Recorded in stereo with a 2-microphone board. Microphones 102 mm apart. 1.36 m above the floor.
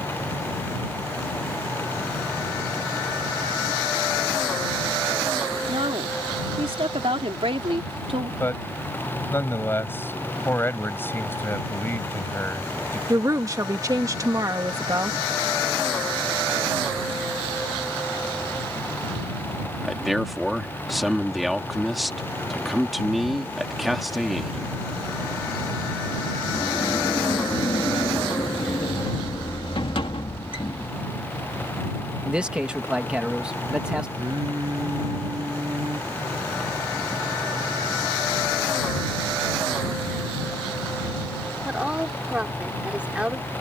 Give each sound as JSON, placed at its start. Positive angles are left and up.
{"t": 5.7, "sound": "a woman speaking", "side_deg": -65}
{"t": 8.4, "sound": "a man speaking", "side_deg": 20}
{"t": 13.1, "sound": "a woman speaking", "side_deg": -35}
{"t": 19.8, "sound": "a man speaking", "side_deg": 0}
{"t": 26.5, "sound": "a sliding door", "side_deg": 60}
{"t": 32.2, "sound": "a man speaking", "side_deg": -10}
{"t": 34.2, "sound": "singing", "side_deg": -40}
{"t": 41.6, "sound": "a woman speaking", "side_deg": -10}